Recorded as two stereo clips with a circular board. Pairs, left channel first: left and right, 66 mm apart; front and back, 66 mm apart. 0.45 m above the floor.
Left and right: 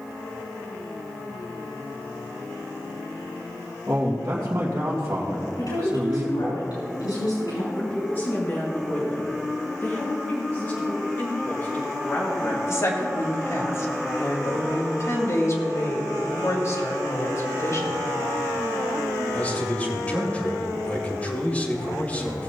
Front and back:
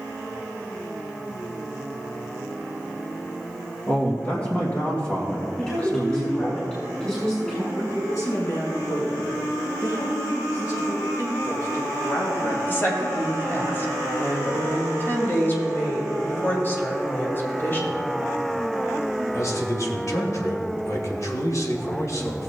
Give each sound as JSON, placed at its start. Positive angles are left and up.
{"t": 3.9, "sound": "a man speaking", "azimuth_deg": -50, "distance_m": 2.5}
{"t": 5.6, "sound": "a woman speaking", "azimuth_deg": 75, "distance_m": 4.5}
{"t": 7.7, "sound": "a woman speaking", "azimuth_deg": 25, "distance_m": 4.5}
{"t": 12.7, "sound": "a woman speaking", "azimuth_deg": 50, "distance_m": 2.5}
{"t": 19.3, "sound": "a man speaking", "azimuth_deg": 25, "distance_m": 2.0}